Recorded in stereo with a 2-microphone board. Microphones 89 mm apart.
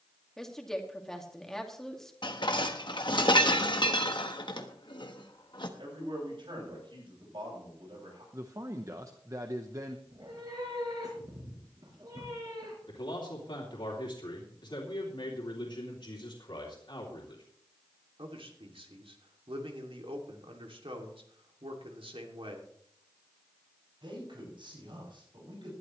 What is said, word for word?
Mister Dick professed an absolute sp- Everywhere we turn, like he's at the bottom of whatever house. The fine dust that is then... The colossal fact of our history is that we have made the religion of Jesus Christ our religion. Other species, living in the open under stones, work in the same way. They could see us, but we could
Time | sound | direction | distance
0.4 | a woman speaking | 5° left (ahead or behind) | 2.5 m
2.2 | dishes clattering | 60° left (ahead or behind) | 1.2 m
5.8 | a man speaking | 65° right (ahead or behind) | 9 m
8.3 | a man speaking | 40° right (ahead or behind) | 0.9 m
10.1 | a cat meowing | 50° right (ahead or behind) | 5.5 m
12.9 | a man speaking | 60° left (ahead or behind) | 3 m
18.2 | a man speaking | 75° right (ahead or behind) | 2.5 m
24.0 | a man speaking | 60° right (ahead or behind) | 8 m